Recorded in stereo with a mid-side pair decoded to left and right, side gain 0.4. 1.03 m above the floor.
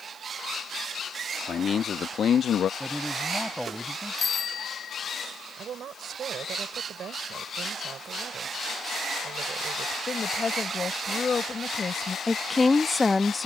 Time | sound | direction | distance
1.5 | a man speaking | 50° left | ?
2.8 | a man speaking | straight ahead | ?
4.2 | a bicycle bell | 55° left | ?
5.6 | a woman speaking | 65° right | ?
10.1 | a woman speaking | 35° left | ?
12.3 | a woman speaking | 20° left | ?